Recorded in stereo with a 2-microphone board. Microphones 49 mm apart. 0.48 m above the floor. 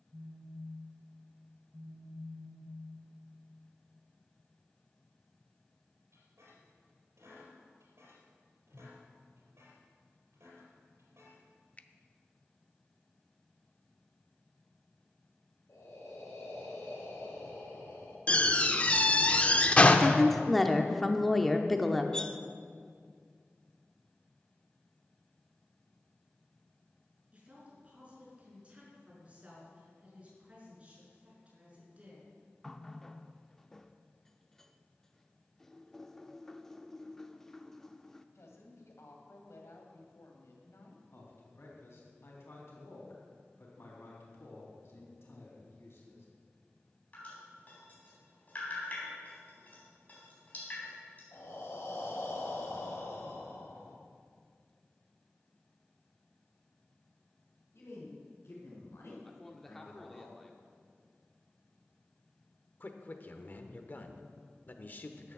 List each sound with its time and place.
0.1 s a phone buzzing: 70° right (ahead or behind), 1.8 m
6.1 s a squeak: 70° right (ahead or behind), 4 m
11.8 s a finger snap: 30° left (ahead or behind), 0.6 m
15.7 s breathing: 80° left, 4 m
18.3 s a door slam: 25° left (ahead or behind), 0.7 m
20.0 s a woman speaking: 5° left (ahead or behind), 0.9 m
22.1 s cutlery clinking: 15° left (ahead or behind), 0.5 m
27.3 s a woman speaking: 25° right (ahead or behind), 5 m
32.6 s a running tap: 10° left (ahead or behind), 0.5 m
38.4 s a woman speaking: 70° left (ahead or behind), 2.5 m
41.1 s a man speaking: 60° left (ahead or behind), 3.5 m
47.1 s dripping: 35° left (ahead or behind), 3.5 m
51.3 s breathing: 60° left (ahead or behind), 2 m
57.7 s a man speaking: 65° left (ahead or behind), 5 m
59.2 s a man speaking: 5° left (ahead or behind), 1.2 m
62.8 s a man speaking: 40° left (ahead or behind), 1.1 m